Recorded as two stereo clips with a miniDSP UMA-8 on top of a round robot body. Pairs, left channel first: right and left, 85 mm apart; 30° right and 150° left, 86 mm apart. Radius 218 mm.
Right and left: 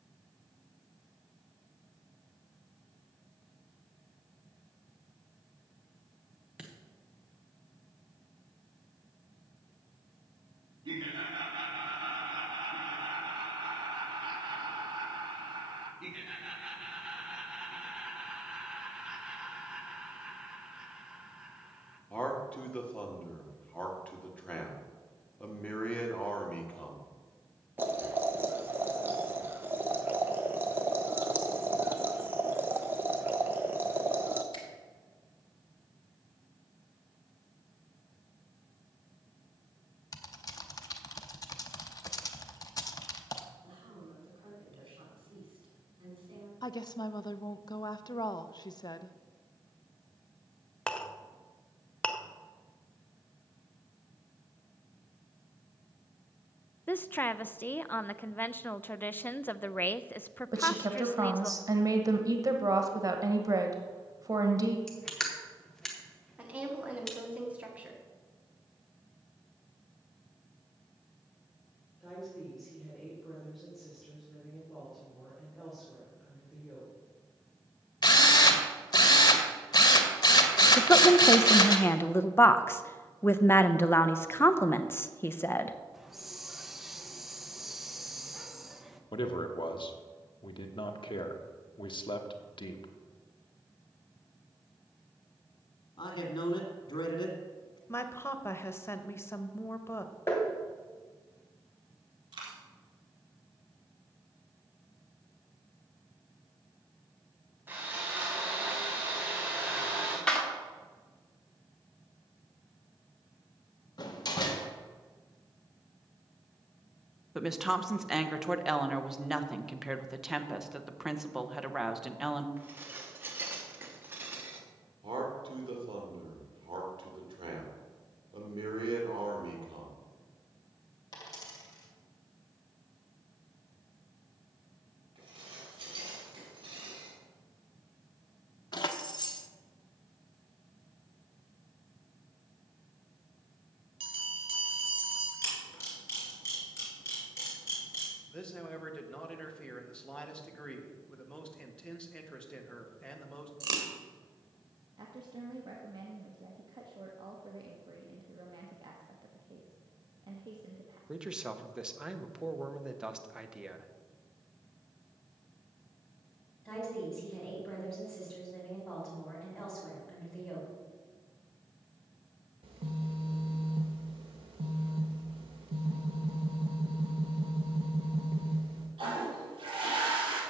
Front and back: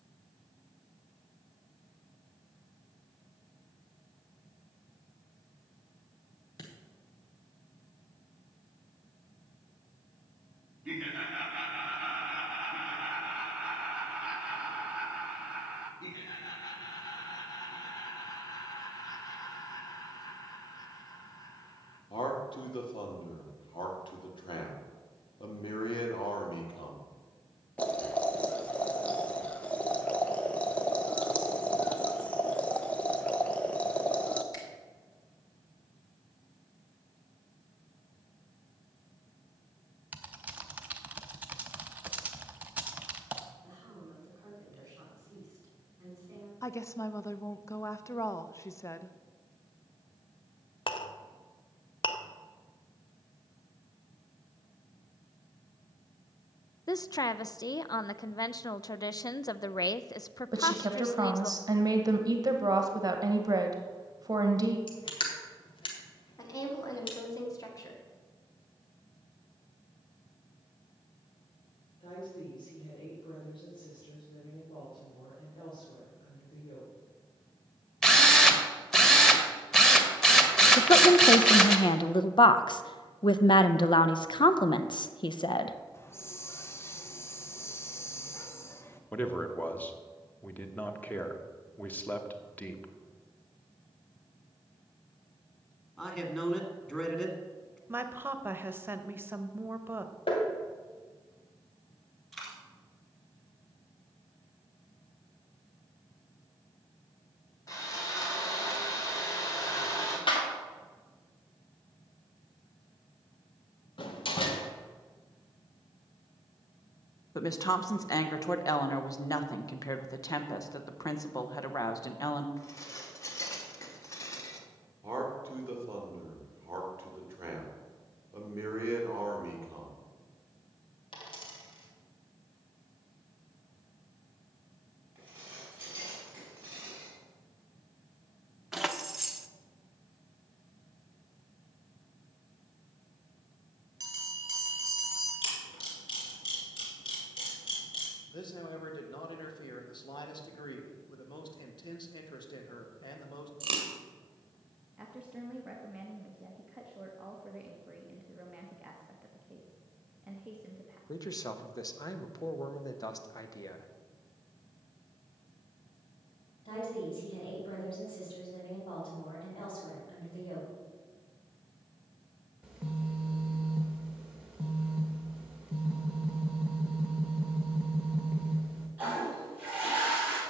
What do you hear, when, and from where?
6.6 s a dropped coin: 10° left, 0.7 m
10.8 s laughter: 70° left, 2.5 m
16.0 s laughter: 10° left, 2.0 m
22.1 s a man speaking: 15° right, 2.0 m
27.8 s boiling: 35° left, 1.2 m
34.5 s a finger snap: 70° right, 2 m
40.1 s typing on a keyboard: 140° right, 0.5 m
43.6 s a woman speaking: 95° left, 5 m
46.6 s a woman speaking: 75° right, 0.7 m
50.9 s a clink: 10° right, 0.7 m
56.9 s a woman speaking: 30° right, 0.5 m
60.5 s a woman speaking: 125° left, 1.5 m
64.9 s crushing: 5° right, 0.8 m
66.4 s a woman speaking: 15° left, 2.5 m
72.0 s a woman speaking: straight ahead, 3 m
78.0 s a drill: 115° right, 1.5 m
80.8 s a woman speaking: 30° right, 0.8 m
85.9 s a hiss: 5° left, 1.2 m
89.1 s a man speaking: 100° right, 1.2 m
96.0 s a man speaking: 110° right, 2 m
97.9 s a woman speaking: 150° right, 1.0 m
100.3 s tapping: 25° right, 1.8 m
102.3 s a dropped coin: 60° left, 1.7 m
107.7 s sawing: 25° left, 2 m
110.3 s a clap: 10° right, 2 m
114.0 s a door slam: 50° right, 0.9 m
117.3 s a woman speaking: 5° left, 1.2 m
122.6 s dishes clattering: 25° left, 1.2 m
125.0 s a man speaking: 90° left, 2.5 m
131.1 s a dropped coin: 45° right, 2.5 m
135.2 s dishes clattering: 85° left, 5.5 m
138.7 s keys jangling: 125° right, 0.8 m
144.0 s a bell: 100° left, 3 m
145.4 s a camera shutter: 30° right, 3 m
148.3 s a man speaking: 10° right, 1.7 m
153.6 s a crack: 130° left, 1.0 m
155.0 s a woman speaking: 75° left, 1.5 m
161.1 s a man speaking: 10° left, 1.1 m
166.7 s a woman speaking: 5° right, 5.5 m
172.6 s a phone buzzing: 70° left, 0.9 m
179.0 s a toilet flushing: 75° left, 3.5 m